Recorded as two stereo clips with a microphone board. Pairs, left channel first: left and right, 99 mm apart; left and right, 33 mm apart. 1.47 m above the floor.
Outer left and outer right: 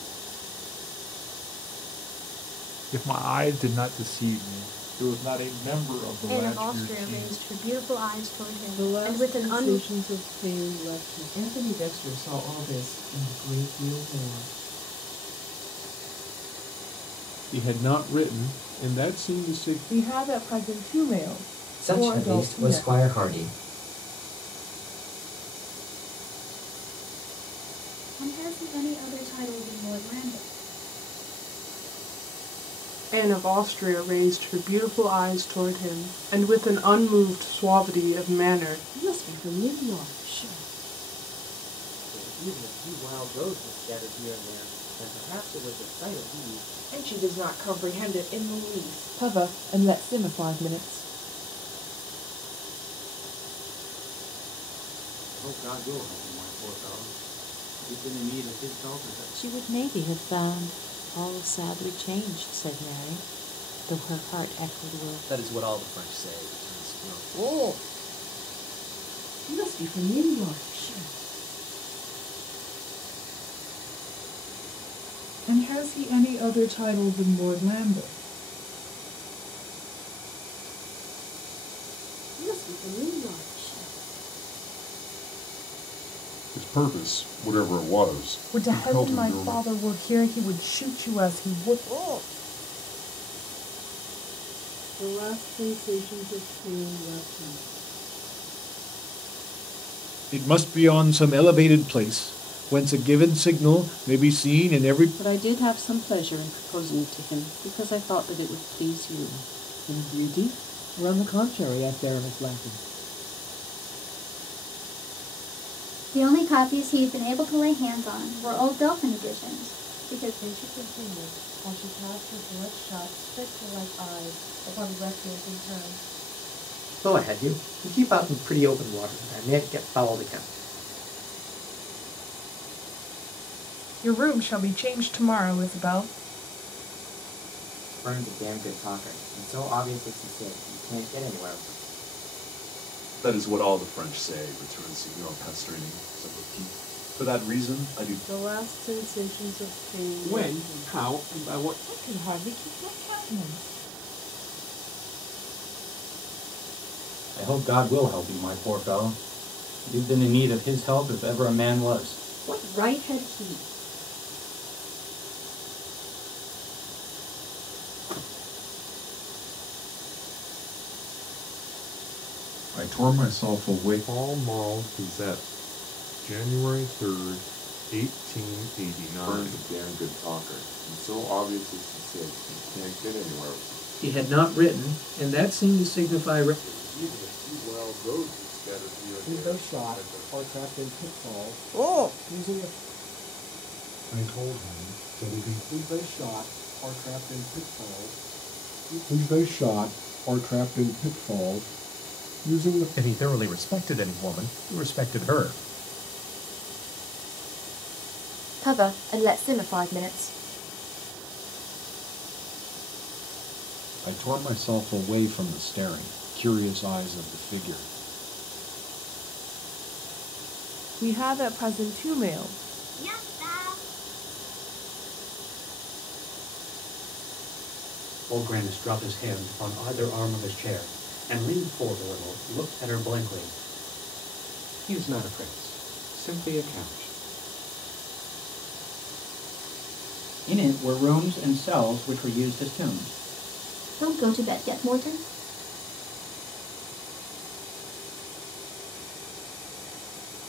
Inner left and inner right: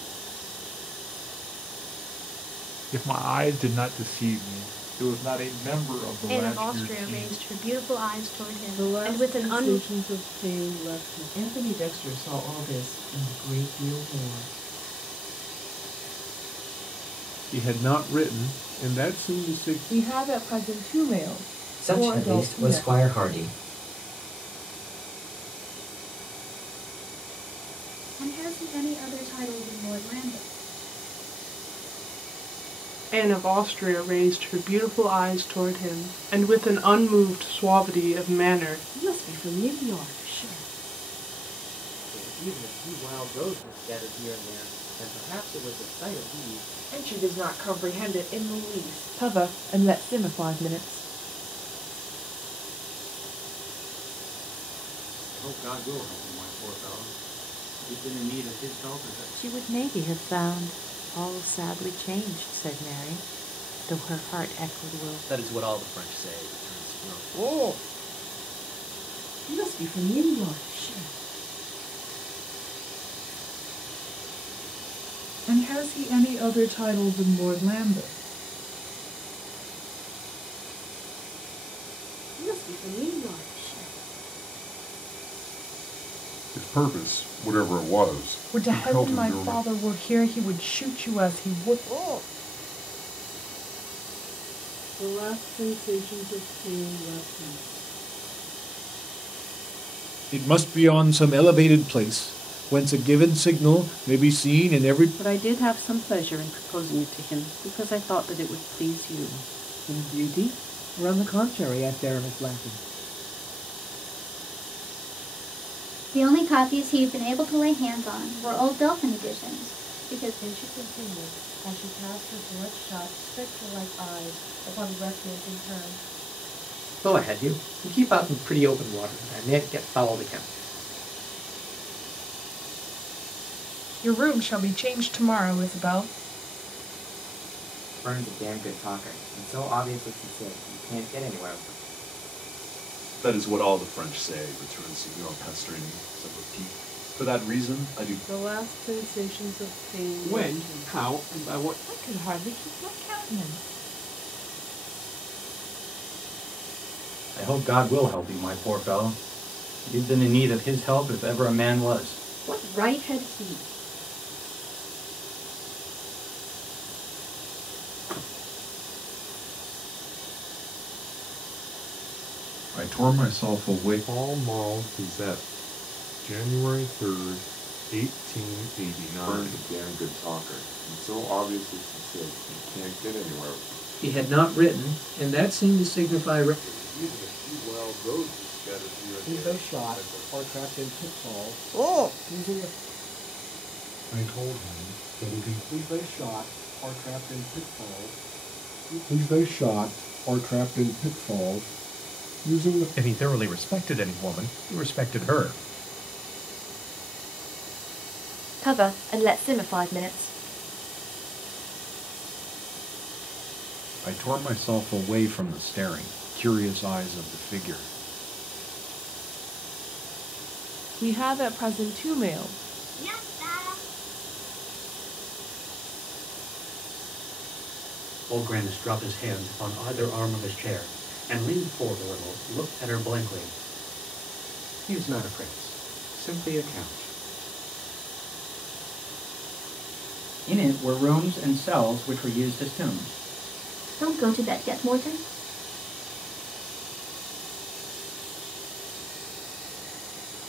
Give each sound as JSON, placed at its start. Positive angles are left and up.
{"t": 2.9, "sound": "a man speaking", "side_deg": 30, "distance_m": 0.6}
{"t": 6.3, "sound": "a woman speaking", "side_deg": -35, "distance_m": 0.8}
{"t": 8.8, "sound": "a woman speaking", "side_deg": -80, "distance_m": 1.4}
{"t": 11.3, "sound": "a woman speaking", "side_deg": -40, "distance_m": 2.5}
{"t": 17.5, "sound": "a man speaking", "side_deg": 85, "distance_m": 0.6}
{"t": 19.9, "sound": "a woman speaking", "side_deg": 15, "distance_m": 0.9}
{"t": 21.8, "sound": "a man speaking", "side_deg": -65, "distance_m": 3.5}
{"t": 28.2, "sound": "a woman speaking", "side_deg": -55, "distance_m": 2.5}
{"t": 33.1, "sound": "a woman speaking", "side_deg": -35, "distance_m": 0.8}
{"t": 39.0, "sound": "a woman speaking", "side_deg": -55, "distance_m": 1.1}
{"t": 42.1, "sound": "a man speaking", "side_deg": -55, "distance_m": 1.2}
{"t": 46.9, "sound": "a woman speaking", "side_deg": -80, "distance_m": 2.5}
{"t": 49.2, "sound": "a woman speaking", "side_deg": -50, "distance_m": 0.5}
{"t": 55.3, "sound": "a man speaking", "side_deg": -75, "distance_m": 3.5}
{"t": 59.4, "sound": "a woman speaking", "side_deg": 65, "distance_m": 0.6}
{"t": 65.3, "sound": "a man speaking", "side_deg": -45, "distance_m": 1.1}
{"t": 67.3, "sound": "a man speaking", "side_deg": -65, "distance_m": 0.7}
{"t": 69.5, "sound": "a woman speaking", "side_deg": -20, "distance_m": 3.0}
{"t": 75.5, "sound": "a woman speaking", "side_deg": -75, "distance_m": 1.5}
{"t": 82.4, "sound": "a woman speaking", "side_deg": -60, "distance_m": 2.5}
{"t": 86.5, "sound": "a man speaking", "side_deg": 70, "distance_m": 0.9}
{"t": 88.5, "sound": "a woman speaking", "side_deg": 35, "distance_m": 0.8}
{"t": 91.9, "sound": "a man speaking", "side_deg": -25, "distance_m": 0.6}
{"t": 95.0, "sound": "a woman speaking", "side_deg": -60, "distance_m": 2.0}
{"t": 100.3, "sound": "a man speaking", "side_deg": -5, "distance_m": 0.6}
{"t": 105.2, "sound": "a woman speaking", "side_deg": 55, "distance_m": 0.7}
{"t": 109.9, "sound": "a man speaking", "side_deg": 55, "distance_m": 0.5}
{"t": 116.1, "sound": "a woman speaking", "side_deg": -30, "distance_m": 1.4}
{"t": 120.4, "sound": "a woman speaking", "side_deg": -40, "distance_m": 2.5}
{"t": 127.0, "sound": "a man speaking", "side_deg": -30, "distance_m": 1.2}
{"t": 134.0, "sound": "a woman speaking", "side_deg": 20, "distance_m": 0.9}
{"t": 138.0, "sound": "a man speaking", "side_deg": -45, "distance_m": 1.6}
{"t": 143.2, "sound": "a man speaking", "side_deg": -35, "distance_m": 2.5}
{"t": 148.3, "sound": "a woman speaking", "side_deg": -35, "distance_m": 0.7}
{"t": 150.2, "sound": "a man speaking", "side_deg": -20, "distance_m": 1.0}
{"t": 151.9, "sound": "a woman speaking", "side_deg": -60, "distance_m": 0.8}
{"t": 157.4, "sound": "a man speaking", "side_deg": -55, "distance_m": 1.5}
{"t": 162.5, "sound": "a woman speaking", "side_deg": -50, "distance_m": 1.9}
{"t": 168.0, "sound": "a splash", "side_deg": -80, "distance_m": 1.8}
{"t": 172.7, "sound": "a man speaking", "side_deg": -35, "distance_m": 1.9}
{"t": 174.1, "sound": "a man speaking", "side_deg": 5, "distance_m": 0.8}
{"t": 179.3, "sound": "a man speaking", "side_deg": -25, "distance_m": 1.2}
{"t": 184.0, "sound": "a man speaking", "side_deg": -15, "distance_m": 2.0}
{"t": 186.6, "sound": "a man speaking", "side_deg": -60, "distance_m": 3.0}
{"t": 189.2, "sound": "a man speaking", "side_deg": -50, "distance_m": 1.3}
{"t": 191.7, "sound": "a man speaking", "side_deg": -20, "distance_m": 0.5}
{"t": 194.1, "sound": "a man speaking", "side_deg": -45, "distance_m": 3.0}
{"t": 195.7, "sound": "a man speaking", "side_deg": -75, "distance_m": 3.5}
{"t": 199.1, "sound": "a man speaking", "side_deg": -15, "distance_m": 1.2}
{"t": 203.0, "sound": "a man speaking", "side_deg": 35, "distance_m": 0.8}
{"t": 208.6, "sound": "a woman speaking", "side_deg": -35, "distance_m": 0.7}
{"t": 214.0, "sound": "a man speaking", "side_deg": -65, "distance_m": 0.9}
{"t": 221.0, "sound": "a woman speaking", "side_deg": -25, "distance_m": 0.6}
{"t": 222.9, "sound": "a woman speaking", "side_deg": -20, "distance_m": 3.0}
{"t": 228.3, "sound": "a man speaking", "side_deg": -50, "distance_m": 3.0}
{"t": 234.9, "sound": "a man speaking", "side_deg": -65, "distance_m": 3.0}
{"t": 240.5, "sound": "a man speaking", "side_deg": -85, "distance_m": 2.0}
{"t": 244.0, "sound": "a woman speaking", "side_deg": -65, "distance_m": 1.8}